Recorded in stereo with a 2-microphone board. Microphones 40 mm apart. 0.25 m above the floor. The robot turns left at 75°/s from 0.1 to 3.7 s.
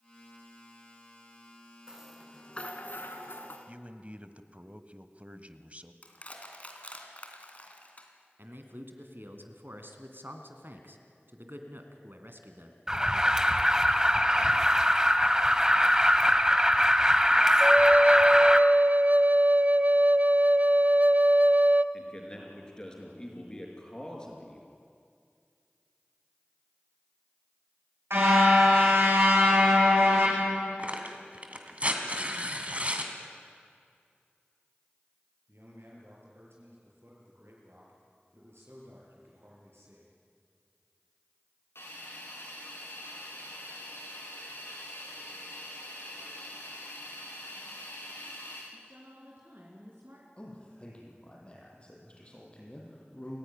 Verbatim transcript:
You indeed of the parochial clergy were so... And they flew to the fields and forests with songs of thanks to the good Nook who had rescued them. And can that which does no evil be a cause of evil? The young man brought the herdsman to the foot of the great rock, but it was so dark he could hardly see. You've done all the time in the smart... Oh, thank you, my man, said Mister Saltina. Rome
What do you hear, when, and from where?
1.9 s a rattle: 160° right, 2.5 m; by 3.6 s 70° left, 2.5 m
3.7 s a man speaking: 35° right (ahead or behind), 1.1 m
6.0 s crushing: 35° left (ahead or behind), 3 m
8.4 s a man speaking: 60° right (ahead or behind), 2.5 m
12.9 s an alarm: 15° right (ahead or behind), 1.1 m
17.6 s a flute: 40° right (ahead or behind), 0.6 m
21.9 s a man speaking: 20° left (ahead or behind), 4.5 m
28.1 s a car horn: 85° right, 6.5 m
30.8 s tearing paper: 35° right (ahead or behind), 2 m
35.5 s a man speaking: 75° right (ahead or behind), 6.5 m
41.8 s a hiss: 85° left, 7 m
48.7 s a woman speaking: 65° right (ahead or behind), 3.5 m
50.4 s a man speaking: 25° left (ahead or behind), 6.5 m